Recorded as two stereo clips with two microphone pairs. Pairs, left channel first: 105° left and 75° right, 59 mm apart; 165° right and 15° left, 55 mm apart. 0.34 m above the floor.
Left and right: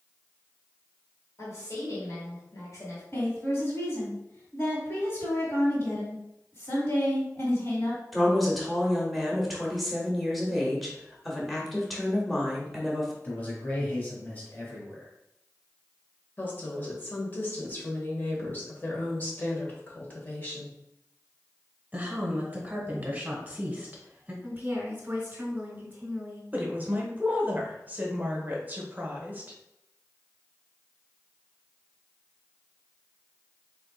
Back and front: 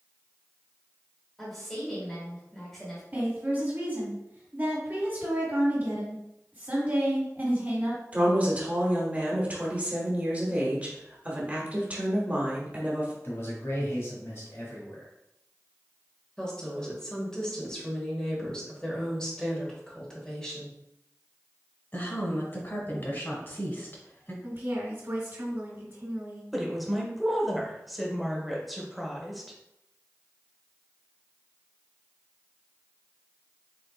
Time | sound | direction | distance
1.4 | a woman speaking | 110° left | 1.7 m
3.1 | a woman speaking | 65° left | 1.9 m
8.1 | a woman speaking | 15° left | 1.1 m
13.2 | a man speaking | 165° left | 1.6 m
16.4 | a woman speaking | 130° left | 1.4 m
21.9 | a woman speaking | 130° right | 1.2 m
24.4 | a woman speaking | 15° right | 1.3 m
26.5 | a woman speaking | 75° right | 0.9 m